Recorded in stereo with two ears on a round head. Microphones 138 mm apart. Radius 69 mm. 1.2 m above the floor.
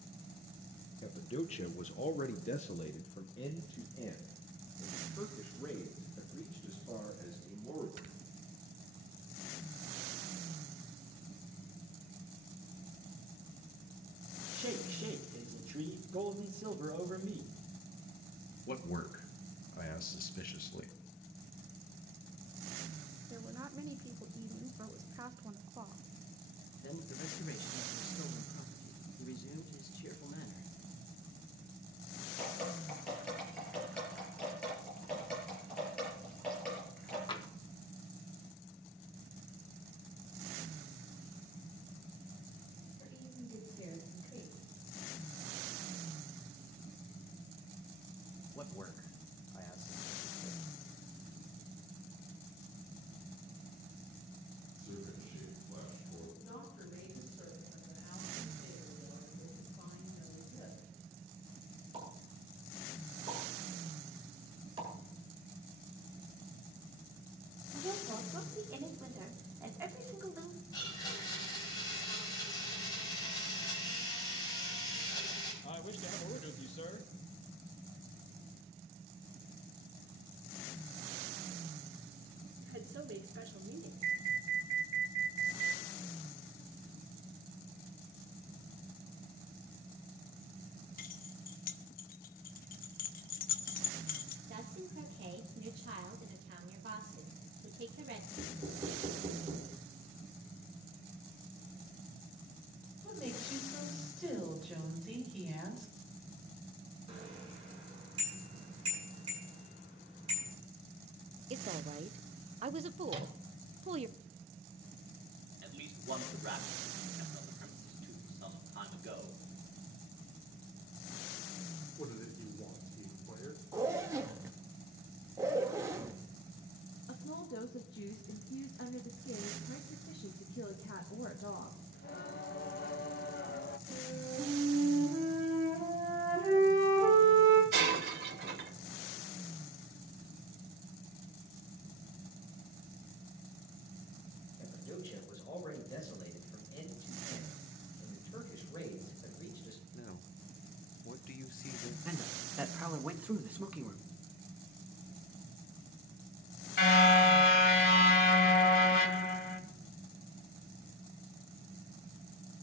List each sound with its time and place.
1.0 s a man speaking: 35° left (ahead or behind), 1.1 m; by 7.9 s 5° left (ahead or behind), 3.5 m
8.0 s snoring: 50° right (ahead or behind), 1.8 m
14.5 s a man speaking: 45° right (ahead or behind), 2 m
18.7 s a man speaking: 60° left (ahead or behind), 1.0 m
23.3 s a woman speaking: 20° right (ahead or behind), 0.9 m
26.8 s a man speaking: 65° left (ahead or behind), 1.2 m
32.4 s dripping: 5° left (ahead or behind), 7 m
37.3 s tapping: 30° left (ahead or behind), 1.3 m
43.0 s a woman speaking: 25° left (ahead or behind), 6 m
48.5 s a man speaking: 15° left (ahead or behind), 1.2 m
54.7 s a man speaking: 5° right (ahead or behind), 9.5 m
56.4 s a woman speaking: 10° left (ahead or behind), 7.5 m
61.9 s a pop: 30° right (ahead or behind), 9.5 m
67.7 s a woman speaking: 15° right (ahead or behind), 3.5 m
70.7 s a blender: 25° left (ahead or behind), 7.5 m
75.6 s a man speaking: 40° left (ahead or behind), 1.4 m
82.6 s a woman speaking: 85° right, 3 m
84.0 s an alarm: 45° right (ahead or behind), 2.5 m
91.0 s keys jangling: 60° left (ahead or behind), 1.0 m
94.5 s a woman speaking: 65° right (ahead or behind), 2 m
98.4 s knocking: 35° right (ahead or behind), 2.5 m
103.0 s a woman speaking: centre (ahead or behind), 5.5 m
107.1 s a bicycle bell: 35° right (ahead or behind), 9 m
111.5 s a woman speaking: 40° right (ahead or behind), 0.6 m
113.1 s a microwave: 40° right (ahead or behind), 3 m
115.6 s a man speaking: 65° right (ahead or behind), 3 m
122.0 s a man speaking: 20° left (ahead or behind), 3 m
123.7 s a zipper: 20° right (ahead or behind), 1.1 m
127.1 s a woman speaking: 80° left, 1.3 m
131.9 s singing: 70° left (ahead or behind), 0.6 m
133.9 s a flute: 25° right (ahead or behind), 7.5 m
137.7 s breaking glass: 75° right (ahead or behind), 2.5 m
144.6 s a man speaking: 20° left (ahead or behind), 6 m
149.9 s a man speaking: 60° left (ahead or behind), 0.8 m
152.1 s a man speaking: 10° right (ahead or behind), 1.3 m
156.8 s a car horn: 70° left (ahead or behind), 2.5 m